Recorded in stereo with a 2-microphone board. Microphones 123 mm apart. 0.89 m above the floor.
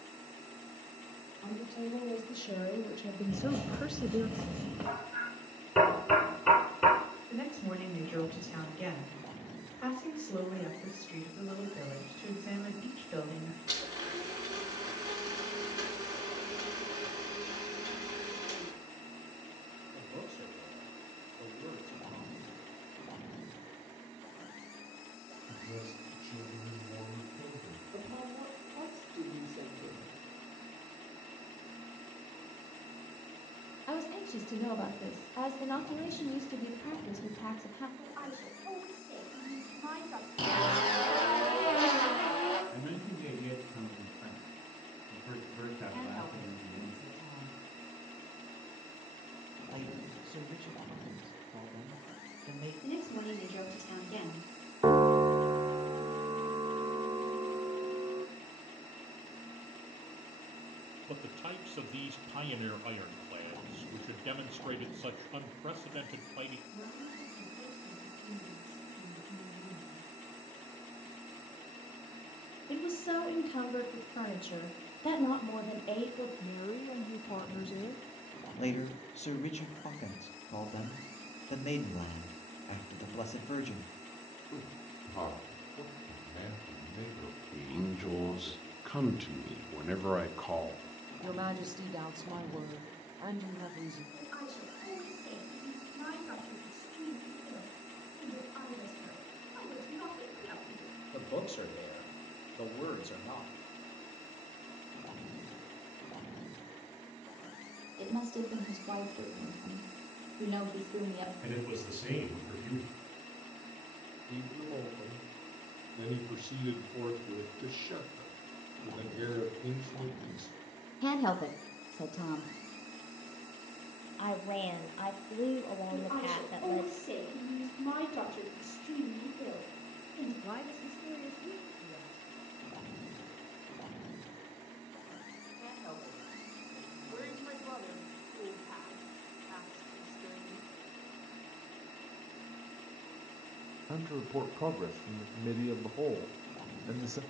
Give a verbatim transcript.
On the table was the sherry, which had been so perseveringly. The next morning they drove to town again, passing slowly up the street of the little village to examine each building. The books are there. The words are gone. Addressed to children in want of clothing. Upon what quest did you send him? I was anxious to know about this, as inoculation used to be the practice with packs of hounds. I shall always say you used my drug. I mentioned the idea to someone in French. The first burst out laughing at the end. Like Sir Richard Poppins called them. Then they... The next morning they drove to town again. But the types of these pioneer ironclads, which had demonstrated such unprecedented fighting... Round was the first of the fleets in the New World. It was so encumbered with furniture that not more than eight were... Mary and your partners, eh? Later, Sir Richard Hawkins called them the Maidenland, after the Blessed Virgin. Good God, what can man be made of? The angels come to me whenever I call. Your Majesty doubts my word, and you have reason. But I shall always say he used my daughter extremely ill. And if I was her, I would not have put up with it. The books are there. The words are not. It must have been his wife that ruined him. You know he threw me out. And it was the same with her beauty. Keep them open. Then he proceeded forthwith to shut them, with an air of infinite peace. Can't help it, said Tom. I ran. I flew along but the path that led... I always say he used my daughter extremely ill. And why this mysterious week, he asked. Can't help it, said Tom. Where is my brother, cruel hag? Asked he sternly. Time to report progress from the Committee of the Whole, and the...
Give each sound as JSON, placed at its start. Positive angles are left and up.
{"t": 1.4, "sound": "a woman speaking", "side_deg": 45, "distance_m": 2.5}
{"t": 3.3, "sound": "a bird", "side_deg": -15, "distance_m": 2.5}
{"t": 4.8, "sound": "hammering", "side_deg": 5, "distance_m": 6.5}
{"t": 7.3, "sound": "a woman speaking", "side_deg": 10, "distance_m": 5.0}
{"t": 13.7, "sound": "a blender", "side_deg": -30, "distance_m": 3.5}
{"t": 19.9, "sound": "a man speaking", "side_deg": -55, "distance_m": 1.5}
{"t": 25.5, "sound": "a man speaking", "side_deg": 40, "distance_m": 4.5}
{"t": 27.9, "sound": "a woman speaking", "side_deg": -60, "distance_m": 1.4}
{"t": 33.9, "sound": "a woman speaking", "side_deg": 25, "distance_m": 1.6}
{"t": 38.0, "sound": "a woman speaking", "side_deg": -15, "distance_m": 2.5}
{"t": 40.4, "sound": "a zipper", "side_deg": 50, "distance_m": 5.0}
{"t": 42.7, "sound": "a man speaking", "side_deg": 15, "distance_m": 5.0}
{"t": 45.9, "sound": "a woman speaking", "side_deg": 15, "distance_m": 6.5}
{"t": 49.7, "sound": "a man speaking", "side_deg": -40, "distance_m": 1.2}
{"t": 52.8, "sound": "a woman speaking", "side_deg": 70, "distance_m": 2.0}
{"t": 54.8, "sound": "a piano", "side_deg": -35, "distance_m": 0.7}
{"t": 61.1, "sound": "a man speaking", "side_deg": -55, "distance_m": 0.9}
{"t": 66.7, "sound": "a woman speaking", "side_deg": 40, "distance_m": 5.0}
{"t": 72.7, "sound": "a woman speaking", "side_deg": 45, "distance_m": 1.6}
{"t": 76.4, "sound": "a woman speaking", "side_deg": 50, "distance_m": 0.8}
{"t": 78.6, "sound": "a man speaking", "side_deg": 65, "distance_m": 1.1}
{"t": 84.5, "sound": "a man speaking", "side_deg": 35, "distance_m": 2.5}
{"t": 87.5, "sound": "a man speaking", "side_deg": 0, "distance_m": 0.9}
{"t": 91.2, "sound": "a woman speaking", "side_deg": -35, "distance_m": 1.0}
{"t": 94.1, "sound": "a woman speaking", "side_deg": 0, "distance_m": 4.5}
{"t": 101.1, "sound": "a man speaking", "side_deg": 50, "distance_m": 1.5}
{"t": 108.0, "sound": "a woman speaking", "side_deg": -45, "distance_m": 2.0}
{"t": 111.4, "sound": "a man speaking", "side_deg": -10, "distance_m": 3.0}
{"t": 114.3, "sound": "a man speaking", "side_deg": -35, "distance_m": 1.5}
{"t": 121.0, "sound": "a woman speaking", "side_deg": 35, "distance_m": 0.8}
{"t": 124.2, "sound": "a woman speaking", "side_deg": 65, "distance_m": 1.0}
{"t": 125.9, "sound": "a woman speaking", "side_deg": 65, "distance_m": 2.5}
{"t": 130.4, "sound": "a woman speaking", "side_deg": 15, "distance_m": 0.9}
{"t": 135.6, "sound": "a woman speaking", "side_deg": 20, "distance_m": 4.0}
{"t": 137.1, "sound": "a woman speaking", "side_deg": 5, "distance_m": 1.8}
{"t": 143.9, "sound": "a man speaking", "side_deg": -25, "distance_m": 0.9}